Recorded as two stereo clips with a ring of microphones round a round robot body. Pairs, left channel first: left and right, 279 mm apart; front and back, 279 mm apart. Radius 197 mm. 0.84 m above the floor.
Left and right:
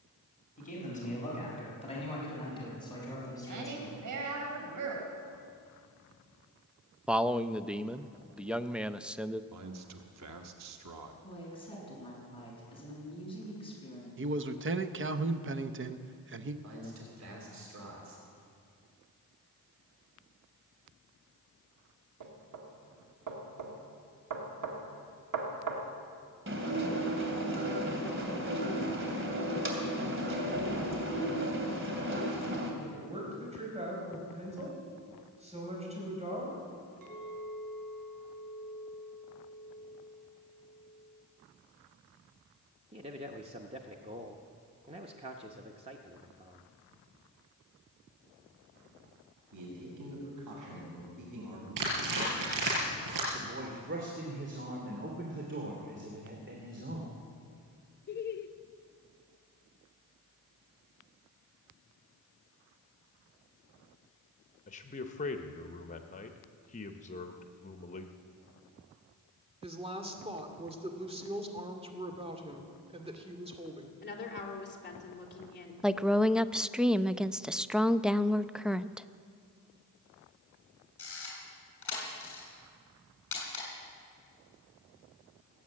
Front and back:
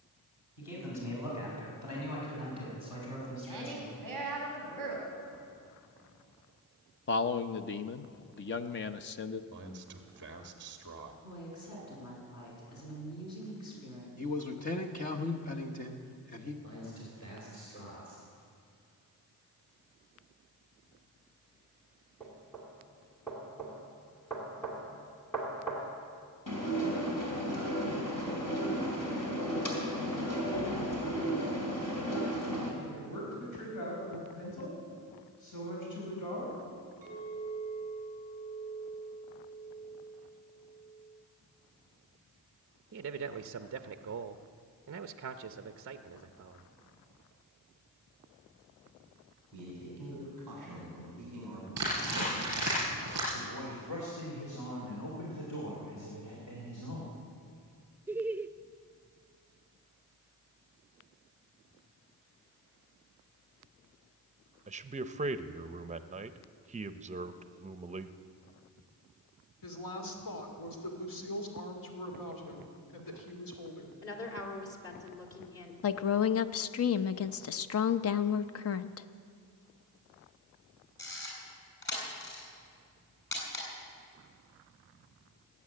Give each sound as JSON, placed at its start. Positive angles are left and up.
{"t": 0.6, "sound": "a man speaking", "azimuth_deg": 30, "distance_m": 6.0}
{"t": 3.5, "sound": "a woman speaking", "azimuth_deg": -85, "distance_m": 4.0}
{"t": 7.1, "sound": "a man speaking", "azimuth_deg": -5, "distance_m": 0.6}
{"t": 9.5, "sound": "a man speaking", "azimuth_deg": -120, "distance_m": 1.1}
{"t": 11.2, "sound": "a woman speaking", "azimuth_deg": 20, "distance_m": 7.0}
{"t": 14.2, "sound": "a man speaking", "azimuth_deg": -60, "distance_m": 0.9}
{"t": 16.6, "sound": "a man speaking", "azimuth_deg": -75, "distance_m": 3.0}
{"t": 22.2, "sound": "knocking", "azimuth_deg": -85, "distance_m": 1.9}
{"t": 26.5, "sound": "dishes clattering", "azimuth_deg": -45, "distance_m": 3.0}
{"t": 32.8, "sound": "a woman speaking", "azimuth_deg": -25, "distance_m": 4.5}
{"t": 37.0, "sound": "a clink", "azimuth_deg": -100, "distance_m": 4.5}
{"t": 42.9, "sound": "a man speaking", "azimuth_deg": -155, "distance_m": 0.5}
{"t": 49.5, "sound": "a man speaking", "azimuth_deg": -85, "distance_m": 6.5}
{"t": 51.8, "sound": "tearing paper", "azimuth_deg": -125, "distance_m": 5.5}
{"t": 53.3, "sound": "a man speaking", "azimuth_deg": -40, "distance_m": 3.0}
{"t": 58.1, "sound": "laughter", "azimuth_deg": 100, "distance_m": 0.5}
{"t": 64.7, "sound": "a man speaking", "azimuth_deg": 135, "distance_m": 0.7}
{"t": 69.6, "sound": "a woman speaking", "azimuth_deg": -20, "distance_m": 2.5}
{"t": 74.0, "sound": "a woman speaking", "azimuth_deg": 40, "distance_m": 3.0}
{"t": 75.8, "sound": "a woman speaking", "azimuth_deg": -5, "distance_m": 0.5}
{"t": 81.0, "sound": "a camera shutter", "azimuth_deg": 50, "distance_m": 6.5}